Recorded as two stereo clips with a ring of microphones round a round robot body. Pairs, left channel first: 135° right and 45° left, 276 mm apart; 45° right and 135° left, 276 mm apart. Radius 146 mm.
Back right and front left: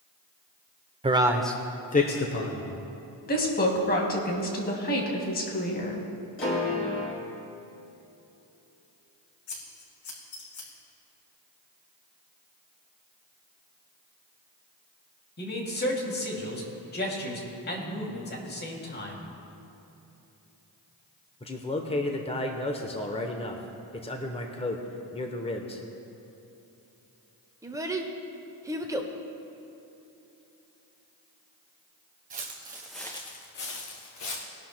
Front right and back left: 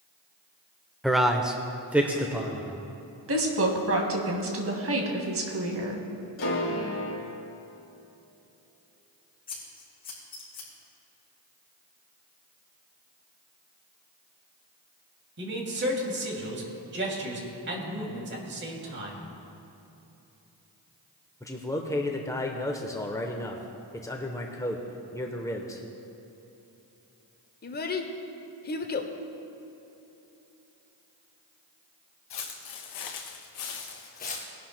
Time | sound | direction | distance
1.0 | a man speaking | 45° left | 0.9 m
3.3 | a woman speaking | 170° left | 2 m
6.4 | a piano | 85° right | 4 m
9.5 | scissors | 105° right | 4.5 m
15.4 | a man speaking | straight behind | 2.5 m
21.4 | a man speaking | 105° right | 1.0 m
27.6 | a child speaking | 25° right | 0.9 m
32.3 | footsteps | 20° right | 1.9 m